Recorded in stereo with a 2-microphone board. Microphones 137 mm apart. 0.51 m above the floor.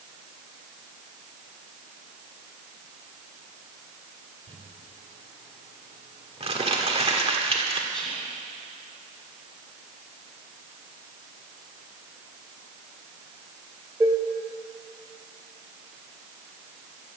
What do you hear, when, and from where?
4.5 s crumpling: 45° right (ahead or behind), 1.6 m
7.9 s whispering: 5° left (ahead or behind), 4.5 m
14.0 s dishes clattering: 25° right (ahead or behind), 1.5 m